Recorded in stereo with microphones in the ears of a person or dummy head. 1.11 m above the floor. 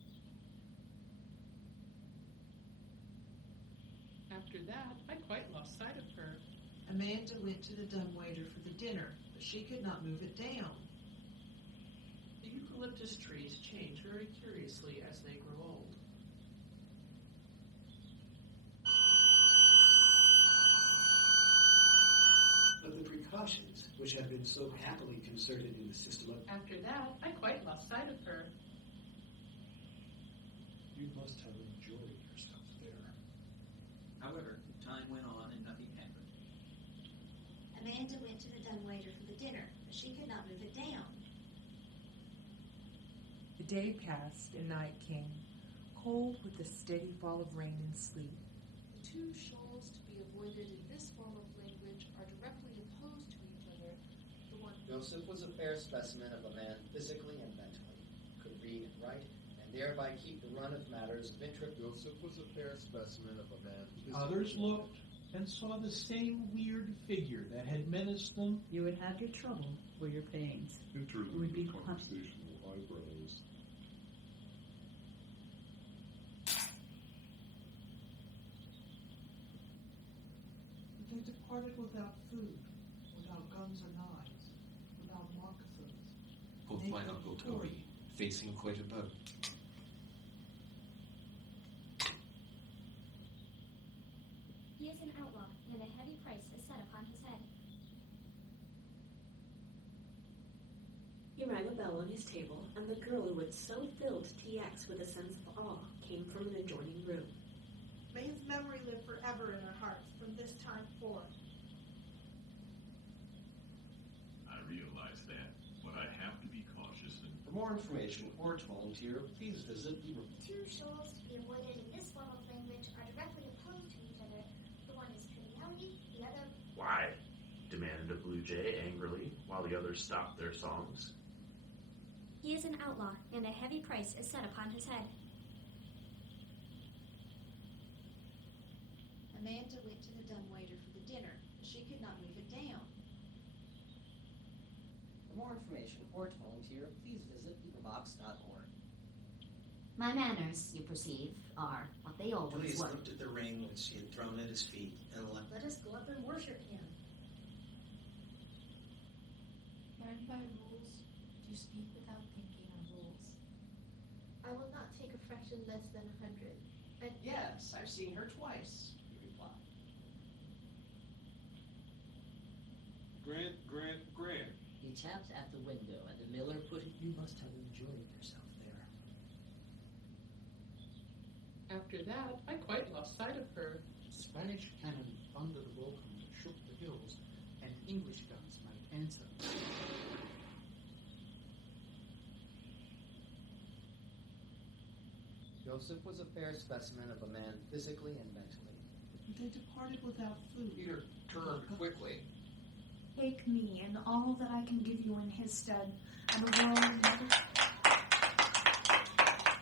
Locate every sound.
4.3 s a woman speaking: 40° right (ahead or behind), 0.6 m
6.9 s a woman speaking: 70° left (ahead or behind), 2.0 m
12.4 s a woman speaking: 75° right (ahead or behind), 2.0 m
18.9 s a violin: 25° right (ahead or behind), 1.0 m
22.8 s a man speaking: 40° left (ahead or behind), 1.8 m
26.5 s a woman speaking: 75° left (ahead or behind), 2 m
30.9 s a man speaking: 55° right (ahead or behind), 1.2 m
34.2 s a man speaking: 75° left (ahead or behind), 1.8 m
37.7 s a woman speaking: 80° left, 2.5 m
43.6 s a woman speaking: 75° right (ahead or behind), 0.8 m
48.9 s a woman speaking: 55° left (ahead or behind), 0.9 m
54.9 s a man speaking: 70° right (ahead or behind), 1.8 m
61.8 s a man speaking: 45° left (ahead or behind), 0.9 m
64.0 s a man speaking: 25° left (ahead or behind), 0.7 m
68.7 s a woman speaking: 55° right (ahead or behind), 0.5 m
70.9 s a man speaking: 30° right (ahead or behind), 0.7 m
76.5 s a dropped coin: 35° left (ahead or behind), 0.7 m
81.0 s a woman speaking: 25° left (ahead or behind), 1.5 m
86.7 s a man speaking: 40° right (ahead or behind), 0.8 m
89.3 s tape being pulled: 5° right (ahead or behind), 0.6 m
94.8 s a woman speaking: 70° left (ahead or behind), 1.4 m
101.4 s a woman speaking: 50° right (ahead or behind), 1.6 m
108.1 s a woman speaking: 50° right (ahead or behind), 2 m
114.5 s a man speaking: 75° left (ahead or behind), 2 m
117.5 s a man speaking: 10° right (ahead or behind), 1.2 m
120.3 s a woman speaking: 45° left (ahead or behind), 2 m
126.8 s a man speaking: 10° right (ahead or behind), 1.1 m
132.4 s a woman speaking: 65° right (ahead or behind), 0.6 m
139.3 s a woman speaking: 20° left (ahead or behind), 0.8 m
145.3 s a man speaking: 20° right (ahead or behind), 1.1 m
150.0 s a woman speaking: 15° right (ahead or behind), 0.8 m
152.5 s a man speaking: 55° right (ahead or behind), 1.9 m
155.5 s a woman speaking: 60° right (ahead or behind), 2.0 m
160.0 s a woman speaking: 75° right (ahead or behind), 2 m
164.4 s a woman speaking: 50° right (ahead or behind), 1.4 m
167.2 s a man speaking: 30° left (ahead or behind), 1.7 m
173.2 s a man speaking: 15° left (ahead or behind), 1.2 m
174.8 s a man speaking: 75° right (ahead or behind), 1.6 m
177.0 s a man speaking: 70° left (ahead or behind), 0.9 m
181.7 s a woman speaking: 35° right (ahead or behind), 1.2 m
184.1 s a man speaking: 70° right (ahead or behind), 1.9 m
189.3 s an explosion: 40° right (ahead or behind), 0.9 m
195.7 s a man speaking: 30° right (ahead or behind), 0.7 m
199.3 s a woman speaking: 60° left (ahead or behind), 1.3 m
200.8 s a man speaking: 30° left (ahead or behind), 1.5 m
203.2 s a woman speaking: 65° left (ahead or behind), 0.9 m
206.3 s a clap: 85° right, 1.1 m